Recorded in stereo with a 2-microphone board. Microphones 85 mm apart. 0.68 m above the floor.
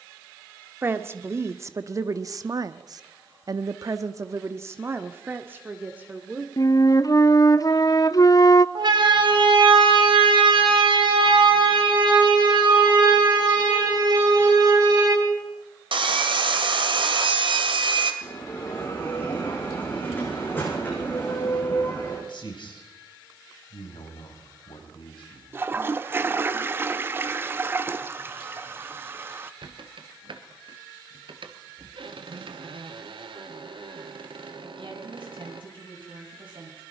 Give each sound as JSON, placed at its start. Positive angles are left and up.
{"t": 0.8, "sound": "a woman speaking", "side_deg": -25, "distance_m": 1.4}
{"t": 6.6, "sound": "a flute", "side_deg": 40, "distance_m": 0.6}
{"t": 8.8, "sound": "a siren", "side_deg": -60, "distance_m": 3.5}
{"t": 15.9, "sound": "sawing", "side_deg": -70, "distance_m": 2.5}
{"t": 18.2, "sound": "a bell", "side_deg": 20, "distance_m": 9.5}
{"t": 22.3, "sound": "a man speaking", "side_deg": 65, "distance_m": 5.5}
{"t": 25.5, "sound": "a toilet flushing", "side_deg": -25, "distance_m": 0.8}
{"t": 29.6, "sound": "a squeak", "side_deg": -75, "distance_m": 1.7}
{"t": 34.6, "sound": "a woman speaking", "side_deg": -70, "distance_m": 6.0}